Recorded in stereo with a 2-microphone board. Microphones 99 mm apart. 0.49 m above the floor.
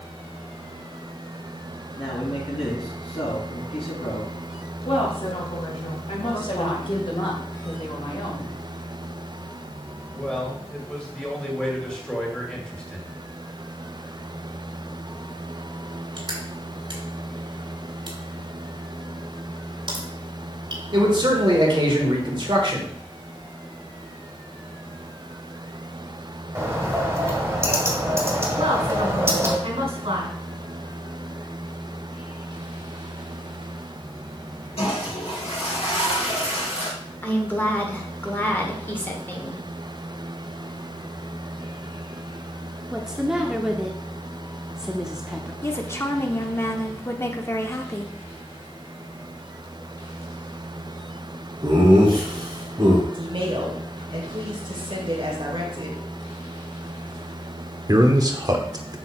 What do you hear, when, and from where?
1.9 s a man speaking: 75° left (ahead or behind), 3.5 m
4.8 s a woman speaking: 75° left (ahead or behind), 2.5 m
6.3 s a woman speaking: 60° left (ahead or behind), 2 m
10.1 s a man speaking: 10° left (ahead or behind), 2 m
16.2 s crushing: 55° right (ahead or behind), 2.5 m
20.9 s a man speaking: 50° right (ahead or behind), 1.8 m
26.6 s a bird: 25° right (ahead or behind), 1.8 m
28.6 s a woman speaking: 75° right (ahead or behind), 4 m
34.8 s a toilet flushing: 75° left (ahead or behind), 4.5 m
37.2 s a woman speaking: 20° left (ahead or behind), 1.5 m
42.9 s a woman speaking: 5° right (ahead or behind), 0.8 m
45.6 s a woman speaking: 25° left (ahead or behind), 0.9 m
51.6 s laughter: 40° right (ahead or behind), 3 m
53.1 s a woman speaking: 60° right (ahead or behind), 1.7 m
57.9 s a man speaking: 40° right (ahead or behind), 1.0 m